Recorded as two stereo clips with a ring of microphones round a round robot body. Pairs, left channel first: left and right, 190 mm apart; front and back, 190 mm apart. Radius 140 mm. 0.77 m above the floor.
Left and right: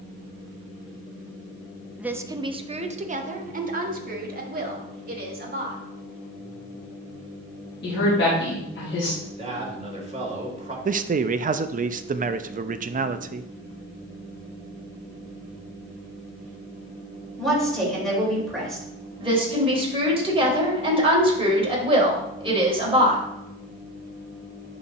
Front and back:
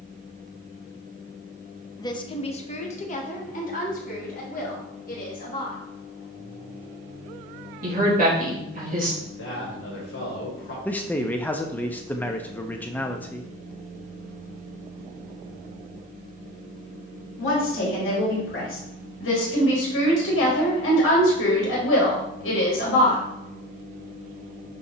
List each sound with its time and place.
2.0 s a woman speaking: 15° right, 0.7 m; by 5.8 s 50° right, 2.5 m
7.8 s a woman speaking: 135° left, 3 m
9.2 s a man speaking: 35° right, 2.5 m
10.8 s a man speaking: 75° right, 0.5 m
17.4 s a woman speaking: straight ahead, 4 m
19.2 s a woman speaking: 30° right, 3 m